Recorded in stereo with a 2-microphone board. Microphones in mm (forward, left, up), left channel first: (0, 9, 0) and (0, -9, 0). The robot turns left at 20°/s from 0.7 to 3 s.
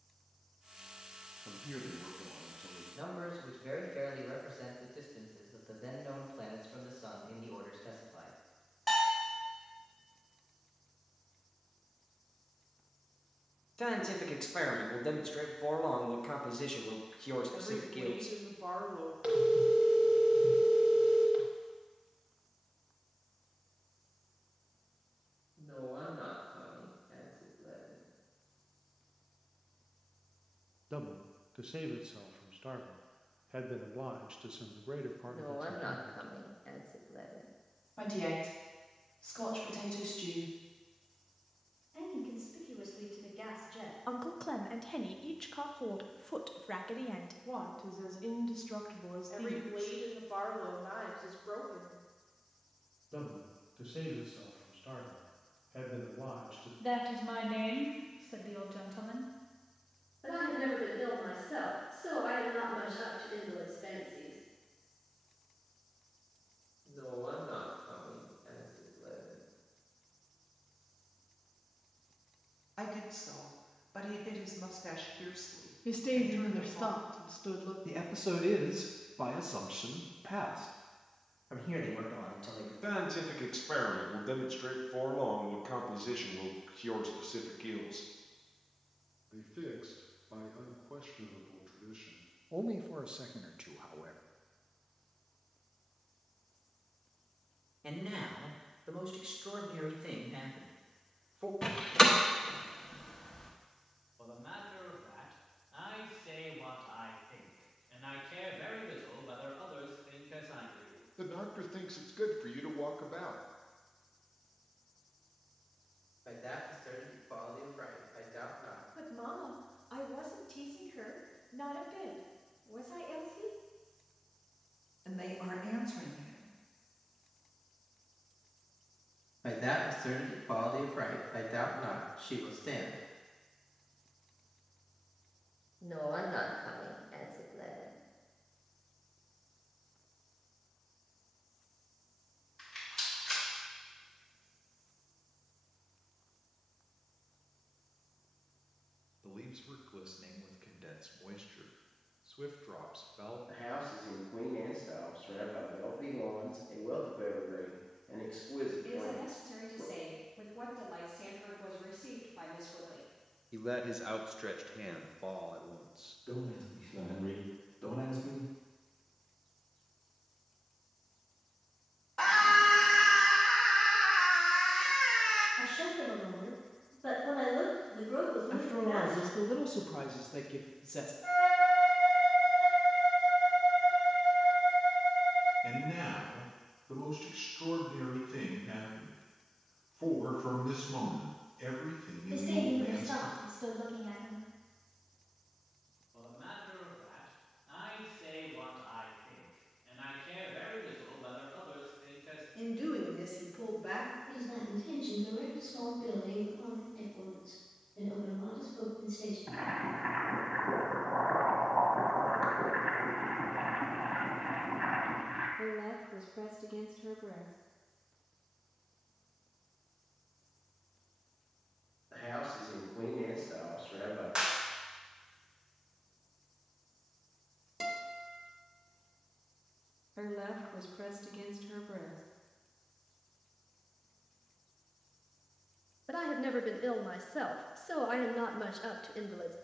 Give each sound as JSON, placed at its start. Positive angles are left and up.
{"t": 1.4, "sound": "a man speaking", "side_deg": 35, "distance_m": 0.7}
{"t": 2.9, "sound": "a man speaking", "side_deg": -20, "distance_m": 1.4}
{"t": 8.9, "sound": "a bell", "side_deg": 5, "distance_m": 1.8}
{"t": 13.8, "sound": "a man speaking", "side_deg": 35, "distance_m": 0.8}
{"t": 17.5, "sound": "a woman speaking", "side_deg": -50, "distance_m": 0.8}
{"t": 19.2, "sound": "a phone ringing", "side_deg": -65, "distance_m": 0.9}
{"t": 25.6, "sound": "a woman speaking", "side_deg": -5, "distance_m": 1.2}
{"t": 30.9, "sound": "a man speaking", "side_deg": -40, "distance_m": 0.5}
{"t": 35.3, "sound": "a woman speaking", "side_deg": 55, "distance_m": 0.8}
{"t": 38.0, "sound": "a woman speaking", "side_deg": 70, "distance_m": 1.8}
{"t": 41.9, "sound": "a woman speaking", "side_deg": -5, "distance_m": 1.7}
{"t": 44.1, "sound": "a woman speaking", "side_deg": 25, "distance_m": 0.5}
{"t": 47.5, "sound": "a woman speaking", "side_deg": 25, "distance_m": 0.8}
{"t": 49.3, "sound": "a woman speaking", "side_deg": 10, "distance_m": 1.1}
{"t": 53.1, "sound": "a man speaking", "side_deg": -20, "distance_m": 1.5}
{"t": 56.8, "sound": "a woman speaking", "side_deg": 0, "distance_m": 1.0}
{"t": 60.2, "sound": "a woman speaking", "side_deg": 20, "distance_m": 1.9}
{"t": 66.8, "sound": "a woman speaking", "side_deg": 45, "distance_m": 2.5}
{"t": 72.8, "sound": "a woman speaking", "side_deg": 20, "distance_m": 1.2}
{"t": 75.8, "sound": "a woman speaking", "side_deg": 70, "distance_m": 0.8}
{"t": 77.8, "sound": "a man speaking", "side_deg": -25, "distance_m": 0.7}
{"t": 81.5, "sound": "a man speaking", "side_deg": 35, "distance_m": 1.2}
{"t": 82.8, "sound": "a man speaking", "side_deg": 25, "distance_m": 1.0}
{"t": 89.3, "sound": "a man speaking", "side_deg": -45, "distance_m": 0.9}
{"t": 92.5, "sound": "a man speaking", "side_deg": -45, "distance_m": 0.5}
{"t": 97.8, "sound": "a man speaking", "side_deg": -35, "distance_m": 1.2}
{"t": 101.6, "sound": "a door slam", "side_deg": 25, "distance_m": 0.7}
{"t": 104.2, "sound": "a man speaking", "side_deg": -10, "distance_m": 1.5}
{"t": 111.2, "sound": "a man speaking", "side_deg": 35, "distance_m": 0.8}
{"t": 116.2, "sound": "a man speaking", "side_deg": 50, "distance_m": 2.5}
{"t": 119.0, "sound": "a woman speaking", "side_deg": 30, "distance_m": 1.4}
{"t": 125.0, "sound": "a woman speaking", "side_deg": 30, "distance_m": 1.5}
{"t": 129.4, "sound": "a man speaking", "side_deg": 50, "distance_m": 1.2}
{"t": 135.8, "sound": "a woman speaking", "side_deg": 30, "distance_m": 1.1}
{"t": 142.6, "sound": "a rattle", "side_deg": 25, "distance_m": 1.8}
{"t": 149.2, "sound": "a man speaking", "side_deg": -40, "distance_m": 0.7}
{"t": 153.5, "sound": "a man speaking", "side_deg": 70, "distance_m": 1.1}
{"t": 158.8, "sound": "a woman speaking", "side_deg": 20, "distance_m": 1.7}
{"t": 163.5, "sound": "a man speaking", "side_deg": -20, "distance_m": 0.6}
{"t": 166.3, "sound": "a man speaking", "side_deg": 40, "distance_m": 2.0}
{"t": 172.2, "sound": "a scream", "side_deg": 40, "distance_m": 1.5}
{"t": 175.6, "sound": "a woman speaking", "side_deg": 40, "distance_m": 2.0}
{"t": 178.5, "sound": "a woman speaking", "side_deg": 35, "distance_m": 0.7}
{"t": 181.2, "sound": "a flute", "side_deg": 65, "distance_m": 2.5}
{"t": 185.6, "sound": "a man speaking", "side_deg": 0, "distance_m": 1.9}
{"t": 192.3, "sound": "a woman speaking", "side_deg": -70, "distance_m": 1.5}
{"t": 196.1, "sound": "a man speaking", "side_deg": 20, "distance_m": 1.9}
{"t": 202.6, "sound": "a woman speaking", "side_deg": 20, "distance_m": 1.7}
{"t": 204.3, "sound": "a woman speaking", "side_deg": 55, "distance_m": 3.0}
{"t": 209.5, "sound": "boiling", "side_deg": -35, "distance_m": 1.0}
{"t": 215.6, "sound": "a woman speaking", "side_deg": -50, "distance_m": 0.8}
{"t": 222.1, "sound": "a man speaking", "side_deg": 20, "distance_m": 2.0}
{"t": 224.3, "sound": "a clap", "side_deg": -40, "distance_m": 1.2}
{"t": 227.8, "sound": "a guitar", "side_deg": -15, "distance_m": 0.8}
{"t": 230.2, "sound": "a woman speaking", "side_deg": -30, "distance_m": 0.9}
{"t": 236.1, "sound": "a woman speaking", "side_deg": 15, "distance_m": 0.6}